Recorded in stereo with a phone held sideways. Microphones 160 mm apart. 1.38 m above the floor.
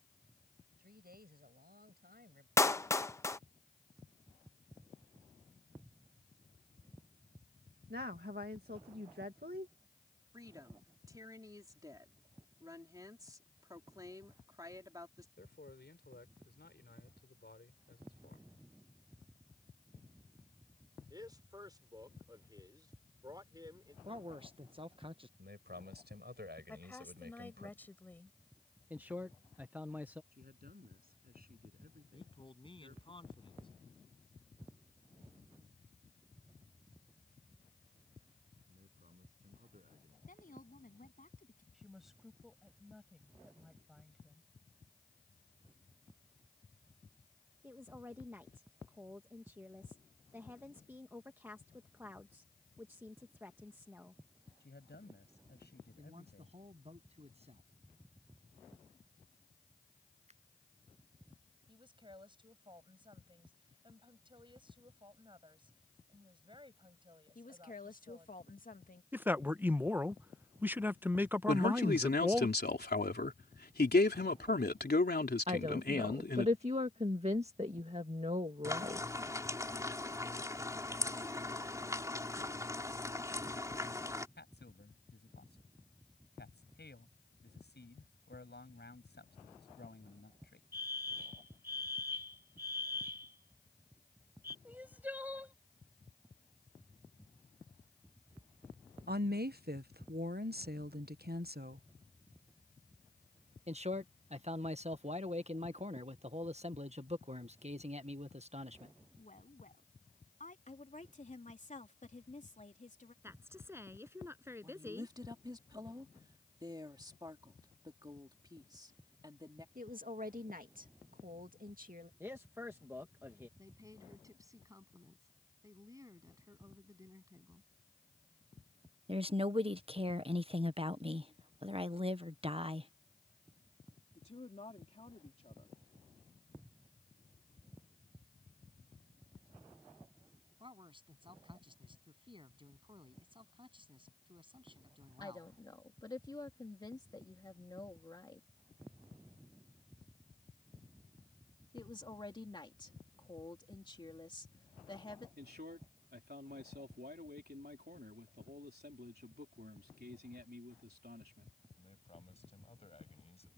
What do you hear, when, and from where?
0.8 s a woman speaking: 65° right (ahead or behind)
2.6 s a clap: 15° left (ahead or behind)
7.9 s a woman speaking: 75° right (ahead or behind)
10.3 s a woman speaking: 20° right (ahead or behind)
15.4 s a man speaking: 85° left
21.1 s a man speaking: 25° right (ahead or behind)
24.1 s a man speaking: 30° right (ahead or behind)
25.4 s a man speaking: 80° right
26.7 s a woman speaking: 10° left (ahead or behind)
28.9 s a man speaking: 10° right (ahead or behind)
30.3 s a woman speaking: 65° right (ahead or behind)
32.1 s a man speaking: 30° left (ahead or behind)
38.7 s a man speaking: 50° right (ahead or behind)
40.3 s a woman speaking: 55° left (ahead or behind)
41.7 s a woman speaking: centre (ahead or behind)
47.6 s a woman speaking: 10° right (ahead or behind)
54.6 s a woman speaking: 90° left
56.0 s a man speaking: 40° right (ahead or behind)
60.3 s a finger snap: 40° right (ahead or behind)
61.7 s a woman speaking: 30° right (ahead or behind)
67.3 s a woman speaking: 55° left (ahead or behind)
69.1 s a man speaking: 10° right (ahead or behind)
71.5 s a man speaking: 75° left (ahead or behind)
75.5 s a woman speaking: 40° right (ahead or behind)
78.6 s frying: 20° right (ahead or behind)
84.4 s a man speaking: 85° left
90.7 s a fire alarm: 65° right (ahead or behind)
94.7 s crying: 10° right (ahead or behind)
99.1 s a woman speaking: 70° right (ahead or behind)
103.7 s a man speaking: 40° right (ahead or behind)
109.2 s a woman speaking: 50° left (ahead or behind)
110.7 s a woman speaking: 50° left (ahead or behind)
113.2 s a woman speaking: 15° right (ahead or behind)
114.6 s a woman speaking: 25° right (ahead or behind)
119.8 s a woman speaking: 55° right (ahead or behind)
122.2 s a man speaking: 15° right (ahead or behind)
123.6 s a woman speaking: 20° right (ahead or behind)
129.1 s a woman speaking: 35° right (ahead or behind)
134.2 s a woman speaking: 40° left (ahead or behind)
140.6 s a man speaking: 30° right (ahead or behind)
145.2 s a woman speaking: 25° left (ahead or behind)
151.7 s a woman speaking: 30° left (ahead or behind)
155.4 s a man speaking: 70° right (ahead or behind)
161.8 s a man speaking: 40° left (ahead or behind)